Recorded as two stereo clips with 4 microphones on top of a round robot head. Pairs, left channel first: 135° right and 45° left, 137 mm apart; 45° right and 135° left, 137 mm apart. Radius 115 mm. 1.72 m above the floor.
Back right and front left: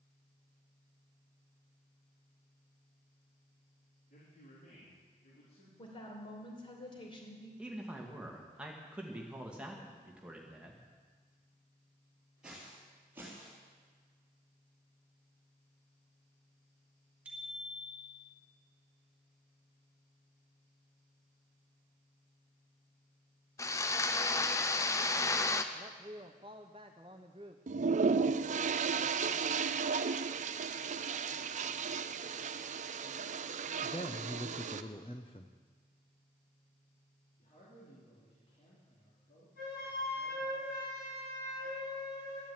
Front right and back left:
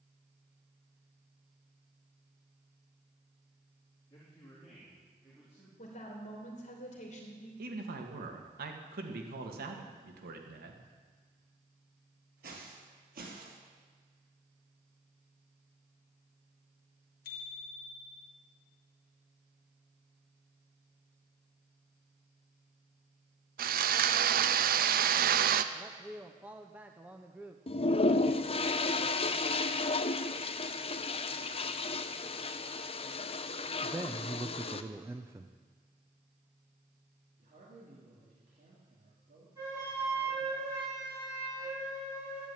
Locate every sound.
4.1 s a man speaking: 115° right, 4 m; by 5.7 s 145° right, 4.5 m
5.8 s a woman speaking: 85° right, 3 m
7.6 s a man speaking: 125° left, 1.7 m
12.4 s footsteps: 125° left, 3 m; by 13.6 s 120° left, 3.5 m
17.2 s a bicycle bell: 35° right, 2.5 m
23.6 s sawing: 155° left, 0.7 m
25.7 s a man speaking: 65° left, 0.5 m
27.7 s a toilet flushing: 5° left, 0.5 m
33.8 s a man speaking: 160° right, 0.5 m
37.4 s a man speaking: 175° left, 3 m
39.5 s a flute: 150° right, 8.5 m